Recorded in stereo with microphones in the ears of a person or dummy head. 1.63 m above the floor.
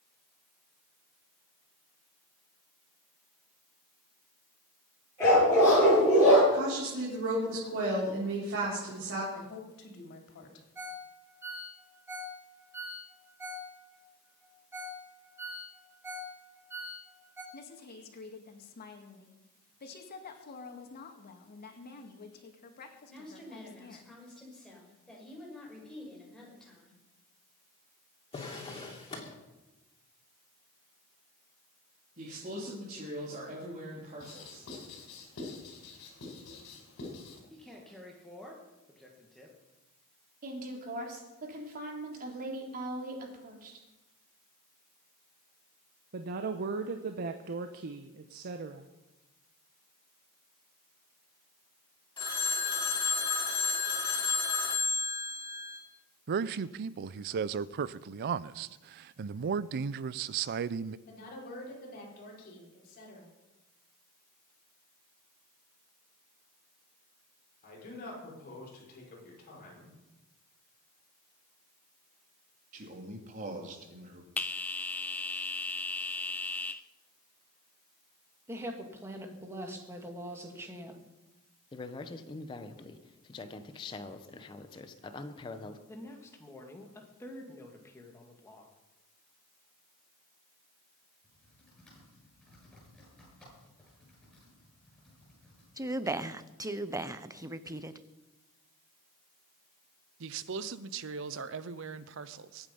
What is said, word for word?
Cautiously the rope was coiled and made fast to the saddle. I hope to do my part. Missus Hayes greeted them smilingly, but she said that Flora was not well and that Mammy would take her breakfast with her. Master Meadowmouse promised himself that he would not repeat it another time. The explosive materials are everywhere in parcels. You can't carry four, objected Tip. In due course, the confinement of Lady Owlie approached. But not a word of the back door key, et cetera. Very few people, he says, are perfectly honest, and the more dangerous society... Ma- but not a word of the back door key, et cetera. I do not propose to take up your time. She only paused in her... They have a planet blessed by the laws of Cham. They reverted invariably to gigantic shells and howitzers of unparalleled... The next morning, a third note appeared on the blog. Too bad, too bad, he repeated. The explosive materials are everywhere in parcels.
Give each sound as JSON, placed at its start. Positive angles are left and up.
{"t": 5.2, "sound": "a dog barking", "side_deg": 10, "distance_m": 9.5}
{"t": 6.5, "sound": "a woman speaking", "side_deg": -65, "distance_m": 4.0}
{"t": 9.3, "sound": "a woman speaking", "side_deg": 60, "distance_m": 3.0}
{"t": 10.8, "sound": "a ringtone", "side_deg": -15, "distance_m": 6.0}
{"t": 17.5, "sound": "a woman speaking", "side_deg": 45, "distance_m": 2.0}
{"t": 23.1, "sound": "a woman speaking", "side_deg": 0, "distance_m": 6.0}
{"t": 28.3, "sound": "a drawer", "side_deg": 25, "distance_m": 2.5}
{"t": 32.2, "sound": "a man speaking", "side_deg": -45, "distance_m": 3.5}
{"t": 34.2, "sound": "writing", "side_deg": 60, "distance_m": 5.5}
{"t": 37.5, "sound": "a man speaking", "side_deg": -5, "distance_m": 2.0}
{"t": 40.4, "sound": "a woman speaking", "side_deg": -50, "distance_m": 3.5}
{"t": 46.1, "sound": "a woman speaking", "side_deg": -45, "distance_m": 0.8}
{"t": 52.2, "sound": "a phone ringing", "side_deg": 25, "distance_m": 2.5}
{"t": 56.3, "sound": "a man speaking", "side_deg": -55, "distance_m": 0.5}
{"t": 61.1, "sound": "a woman speaking", "side_deg": 45, "distance_m": 5.5}
{"t": 67.6, "sound": "a man speaking", "side_deg": 45, "distance_m": 6.0}
{"t": 72.7, "sound": "a man speaking", "side_deg": -45, "distance_m": 2.5}
{"t": 74.4, "sound": "a bell", "side_deg": 5, "distance_m": 0.7}
{"t": 78.5, "sound": "a woman speaking", "side_deg": -20, "distance_m": 2.5}
{"t": 81.7, "sound": "a man speaking", "side_deg": 25, "distance_m": 1.4}
{"t": 85.9, "sound": "a woman speaking", "side_deg": 10, "distance_m": 2.5}
{"t": 91.2, "sound": "typing on a keyboard", "side_deg": 0, "distance_m": 10.0}
{"t": 95.8, "sound": "a woman speaking", "side_deg": -20, "distance_m": 0.7}
{"t": 100.2, "sound": "a man speaking", "side_deg": -70, "distance_m": 0.8}